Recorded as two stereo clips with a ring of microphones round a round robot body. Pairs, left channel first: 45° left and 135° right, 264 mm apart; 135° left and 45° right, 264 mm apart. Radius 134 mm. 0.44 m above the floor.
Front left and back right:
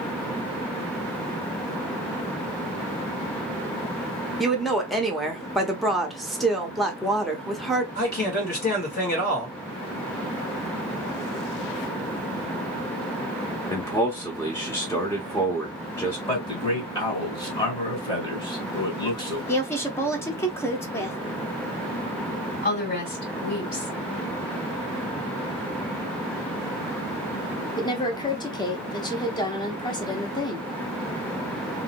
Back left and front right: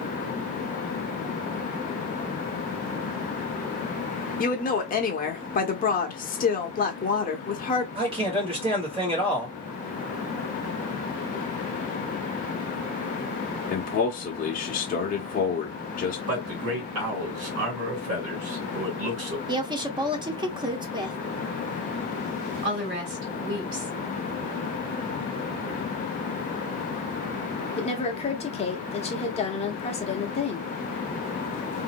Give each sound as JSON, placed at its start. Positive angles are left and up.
{"t": 4.4, "sound": "a woman speaking", "azimuth_deg": 135, "distance_m": 0.9}
{"t": 8.0, "sound": "a man speaking", "azimuth_deg": 15, "distance_m": 1.9}
{"t": 13.7, "sound": "a man speaking", "azimuth_deg": 120, "distance_m": 0.9}
{"t": 16.3, "sound": "a man speaking", "azimuth_deg": -25, "distance_m": 1.9}
{"t": 19.5, "sound": "a woman speaking", "azimuth_deg": -15, "distance_m": 0.7}
{"t": 22.6, "sound": "a woman speaking", "azimuth_deg": -5, "distance_m": 2.5}
{"t": 27.8, "sound": "a woman speaking", "azimuth_deg": 100, "distance_m": 0.9}